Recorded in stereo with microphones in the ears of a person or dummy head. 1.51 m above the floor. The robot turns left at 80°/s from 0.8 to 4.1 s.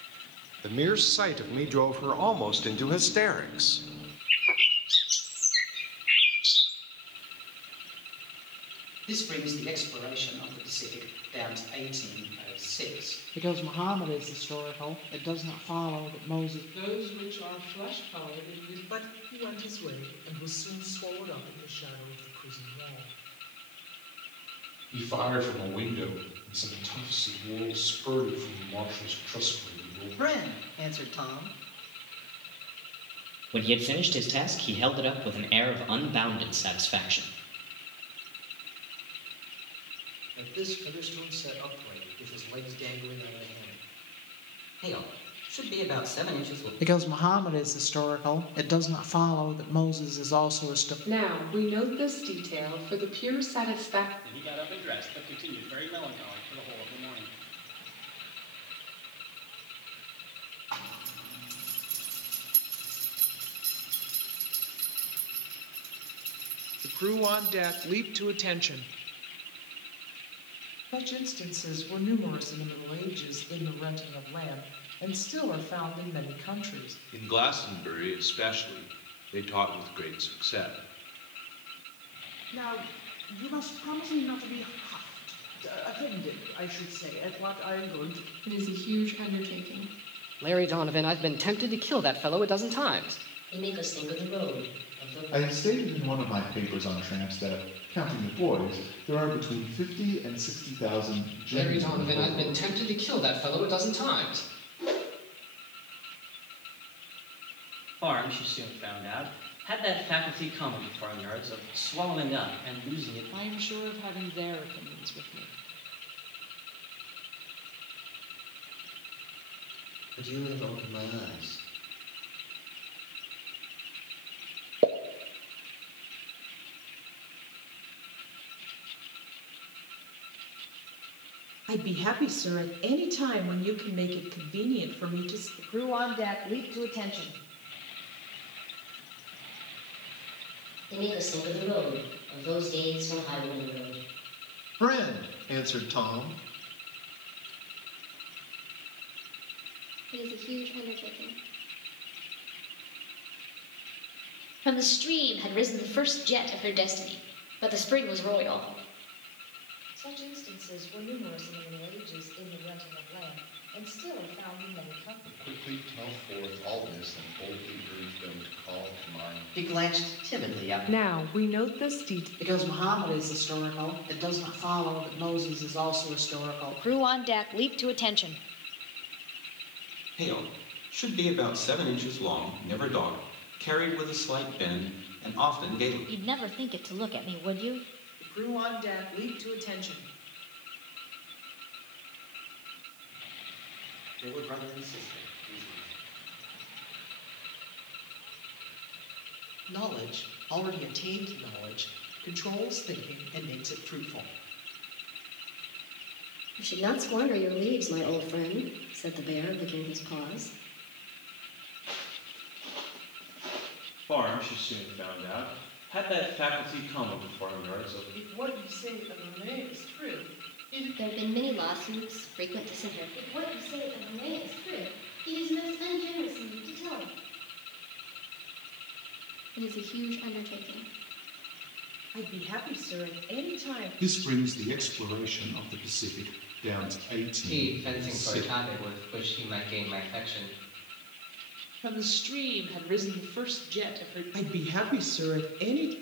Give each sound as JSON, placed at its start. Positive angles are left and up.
{"t": 0.6, "sound": "a man speaking", "azimuth_deg": -40, "distance_m": 0.6}
{"t": 4.3, "sound": "a bird", "side_deg": 0, "distance_m": 0.6}
{"t": 9.1, "sound": "a man speaking", "side_deg": 0, "distance_m": 7.5}
{"t": 13.3, "sound": "a woman speaking", "side_deg": 5, "distance_m": 0.8}
{"t": 16.7, "sound": "a woman speaking", "side_deg": 25, "distance_m": 6.5}
{"t": 18.9, "sound": "a woman speaking", "side_deg": 85, "distance_m": 3.5}
{"t": 24.9, "sound": "a man speaking", "side_deg": -10, "distance_m": 6.5}
{"t": 30.2, "sound": "a man speaking", "side_deg": 80, "distance_m": 1.8}
{"t": 33.5, "sound": "a man speaking", "side_deg": -35, "distance_m": 1.8}
{"t": 40.4, "sound": "a man speaking", "side_deg": -75, "distance_m": 2.5}
{"t": 44.8, "sound": "a man speaking", "side_deg": 70, "distance_m": 3.5}
{"t": 46.8, "sound": "a woman speaking", "side_deg": 45, "distance_m": 0.8}
{"t": 51.0, "sound": "a woman speaking", "side_deg": -25, "distance_m": 3.5}
{"t": 54.2, "sound": "a man speaking", "side_deg": -20, "distance_m": 3.0}
{"t": 60.7, "sound": "a zipper", "side_deg": -85, "distance_m": 2.5}
{"t": 66.8, "sound": "a woman speaking", "side_deg": -60, "distance_m": 0.6}
{"t": 70.9, "sound": "a woman speaking", "side_deg": 70, "distance_m": 1.8}
{"t": 77.1, "sound": "a man speaking", "side_deg": 50, "distance_m": 2.0}
{"t": 82.5, "sound": "a woman speaking", "side_deg": 70, "distance_m": 1.4}
{"t": 88.5, "sound": "a woman speaking", "side_deg": -80, "distance_m": 2.0}
{"t": 90.4, "sound": "a man speaking", "side_deg": -10, "distance_m": 0.6}
{"t": 93.5, "sound": "a woman speaking", "side_deg": 5, "distance_m": 7.5}
{"t": 95.3, "sound": "a man speaking", "side_deg": 25, "distance_m": 1.9}
{"t": 101.5, "sound": "a man speaking", "side_deg": 15, "distance_m": 7.0}
{"t": 104.8, "sound": "a whoosh", "side_deg": 0, "distance_m": 3.5}
{"t": 108.0, "sound": "a man speaking", "side_deg": -10, "distance_m": 3.0}
{"t": 113.3, "sound": "a woman speaking", "side_deg": -25, "distance_m": 1.0}
{"t": 120.2, "sound": "a man speaking", "side_deg": 75, "distance_m": 3.5}
{"t": 124.8, "sound": "a pop", "side_deg": -20, "distance_m": 0.8}
{"t": 131.7, "sound": "a woman speaking", "side_deg": -80, "distance_m": 1.0}
{"t": 135.6, "sound": "a woman speaking", "side_deg": 10, "distance_m": 1.6}
{"t": 140.9, "sound": "a woman speaking", "side_deg": 20, "distance_m": 7.5}
{"t": 144.8, "sound": "a man speaking", "side_deg": 80, "distance_m": 1.8}
{"t": 150.1, "sound": "a woman speaking", "side_deg": -35, "distance_m": 3.5}
{"t": 154.7, "sound": "a woman speaking", "side_deg": 60, "distance_m": 2.5}
{"t": 160.0, "sound": "a woman speaking", "side_deg": 35, "distance_m": 6.5}
{"t": 165.2, "sound": "a man speaking", "side_deg": 0, "distance_m": 5.5}
{"t": 169.6, "sound": "a man speaking", "side_deg": 15, "distance_m": 7.5}
{"t": 170.9, "sound": "a woman speaking", "side_deg": 35, "distance_m": 0.8}
{"t": 172.4, "sound": "a woman speaking", "side_deg": -15, "distance_m": 4.0}
{"t": 176.7, "sound": "a woman speaking", "side_deg": 30, "distance_m": 0.5}
{"t": 180.2, "sound": "a man speaking", "side_deg": 80, "distance_m": 2.5}
{"t": 186.1, "sound": "a woman speaking", "side_deg": -25, "distance_m": 0.8}
{"t": 188.2, "sound": "a woman speaking", "side_deg": 75, "distance_m": 3.0}
{"t": 194.2, "sound": "a man speaking", "side_deg": -15, "distance_m": 4.5}
{"t": 199.7, "sound": "a man speaking", "side_deg": 80, "distance_m": 2.5}
{"t": 206.6, "sound": "a woman speaking", "side_deg": 70, "distance_m": 2.5}
{"t": 211.9, "sound": "footsteps", "side_deg": -15, "distance_m": 5.5}
{"t": 214.1, "sound": "a man speaking", "side_deg": 35, "distance_m": 2.5}
{"t": 218.1, "sound": "a woman speaking", "side_deg": -10, "distance_m": 6.0}
{"t": 221.0, "sound": "a woman speaking", "side_deg": -50, "distance_m": 1.8}
{"t": 223.2, "sound": "a woman speaking", "side_deg": 15, "distance_m": 4.0}
{"t": 229.6, "sound": "a woman speaking", "side_deg": 60, "distance_m": 1.7}
{"t": 232.1, "sound": "a woman speaking", "side_deg": -10, "distance_m": 3.0}
{"t": 234.0, "sound": "a man speaking", "side_deg": -45, "distance_m": 1.8}
{"t": 237.5, "sound": "a man speaking", "side_deg": -5, "distance_m": 7.0}
{"t": 241.8, "sound": "a woman speaking", "side_deg": -50, "distance_m": 2.5}
{"t": 244.3, "sound": "a woman speaking", "side_deg": -55, "distance_m": 1.2}